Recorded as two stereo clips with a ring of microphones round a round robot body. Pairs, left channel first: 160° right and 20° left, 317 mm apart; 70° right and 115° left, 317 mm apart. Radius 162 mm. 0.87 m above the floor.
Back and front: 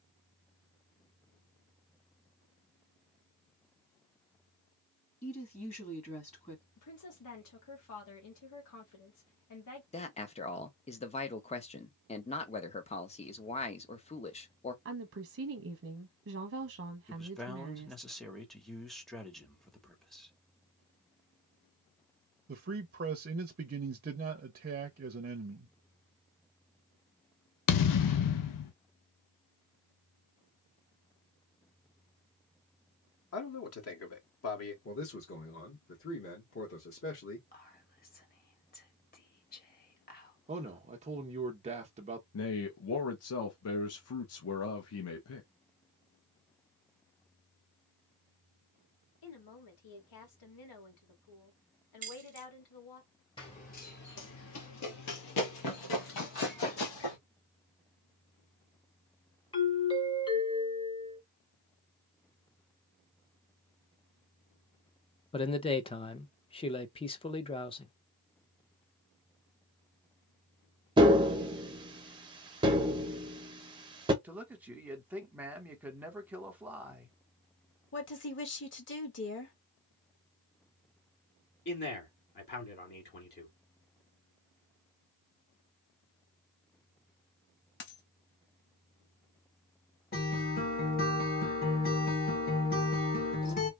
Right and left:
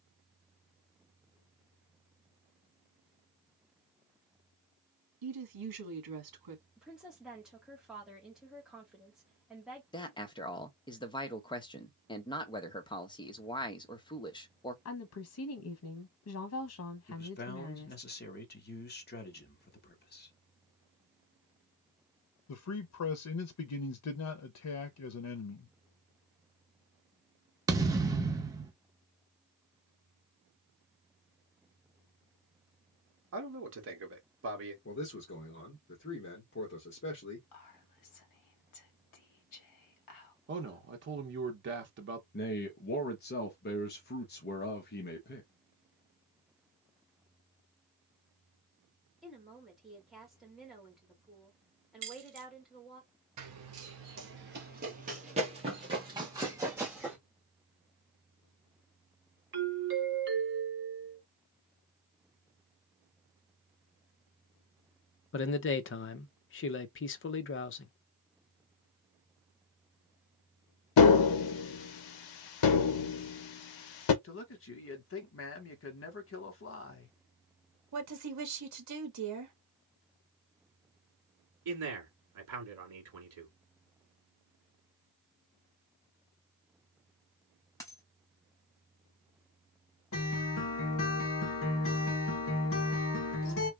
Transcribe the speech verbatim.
Edith usually addressed quick. The princess then took her father into her confidence and begged. That, after all, is the vital question, and not whether her policy is wise or foolish, or. On the preceding evening, Jean Valjean handed to Marius. It was found necessary to use stratagem for the purpose. The free press in its beginnings did not attack as an enemy. I don't know what to think of it, Bobby. While this was going on, the three men, Porthos especially, are listening to D J Out. Oh no, I told him you were daft about. Nay, war itself bears fruits whereof he may pick. In a moment he had cast a minnow into the pool and waded out into the water. But in the daytime, she lay peacefully drowsing. To look at you, you'd think, ma'am, you could never kill a fly. What does he wish you to do, dear? In there. I pounded on A twenty-two.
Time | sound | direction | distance
5.2 | a woman speaking | 135° left | 1.5 m
6.8 | a woman speaking | 160° right | 1.3 m
9.9 | a man speaking | 120° right | 0.7 m
14.8 | a woman speaking | 30° right | 0.7 m
17.1 | a man speaking | 70° right | 1.0 m
22.5 | a man speaking | 35° right | 0.6 m
27.7 | a thud | 170° right | 0.6 m
33.3 | a man speaking | 160° left | 1.7 m
34.9 | a man speaking | 115° right | 1.4 m
37.5 | whispering | 95° right | 1.5 m
40.5 | a man speaking | 80° left | 0.7 m
42.3 | a man speaking | 120° right | 0.8 m
49.2 | a woman speaking | 160° right | 2.5 m
52.0 | keys jangling | 90° left | 0.8 m
53.4 | running footsteps | 130° left | 1.2 m
59.5 | a doorbell | 135° left | 1.6 m
65.3 | a man speaking | 95° right | 0.5 m
71.0 | tapping | 50° right | 0.6 m
74.2 | a man speaking | 60° right | 1.1 m
77.9 | a woman speaking | 150° left | 1.5 m
81.7 | a man speaking | 145° left | 2.5 m
87.8 | a dropped coin | 140° right | 0.8 m
90.1 | a guitar | 105° right | 1.5 m